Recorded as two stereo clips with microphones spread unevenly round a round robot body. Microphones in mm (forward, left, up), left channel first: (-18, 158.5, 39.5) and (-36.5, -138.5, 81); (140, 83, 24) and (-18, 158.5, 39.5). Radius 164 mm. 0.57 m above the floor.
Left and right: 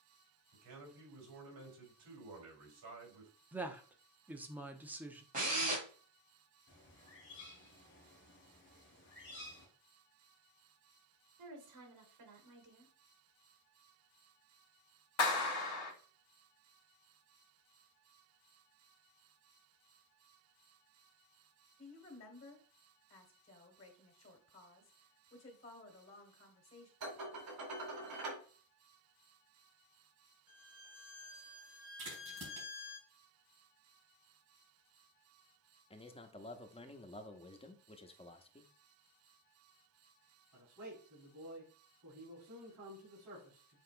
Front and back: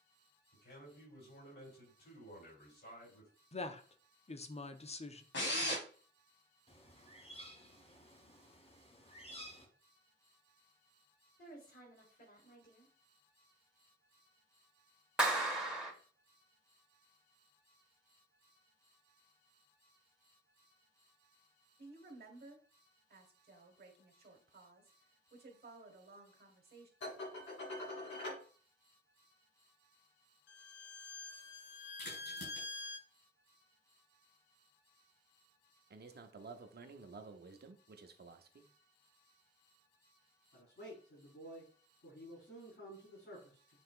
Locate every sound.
0.5 s a man speaking: 65° right, 4.5 m
3.5 s a woman speaking: 5° right, 0.9 m
5.3 s a drill: 25° right, 2.5 m
6.7 s a bird: 30° left, 2.5 m
11.4 s a woman speaking: 70° right, 2.5 m
15.2 s a clap: 70° left, 2.5 m
21.8 s a woman speaking: 130° left, 2.5 m
27.0 s dishes clattering: 60° right, 4 m
30.5 s a violin: 10° right, 0.9 m
32.0 s a crack: 25° right, 4.5 m
35.9 s a man speaking: 150° left, 1.0 m
40.5 s a man speaking: 50° right, 4.5 m